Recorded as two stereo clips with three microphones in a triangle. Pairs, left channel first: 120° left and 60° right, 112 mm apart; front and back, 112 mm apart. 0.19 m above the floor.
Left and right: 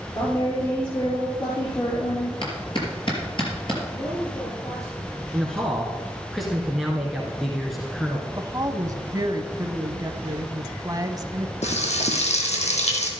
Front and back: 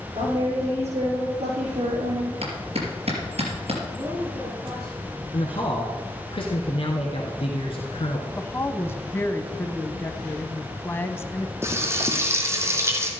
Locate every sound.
0.1 s a woman speaking: 165° left, 6.5 m
2.4 s a clap: 160° left, 4 m
3.9 s a woman speaking: 130° left, 7 m
5.3 s a man speaking: 30° left, 2 m
8.4 s a woman speaking: 50° right, 1.1 m
11.6 s frying: 115° left, 2 m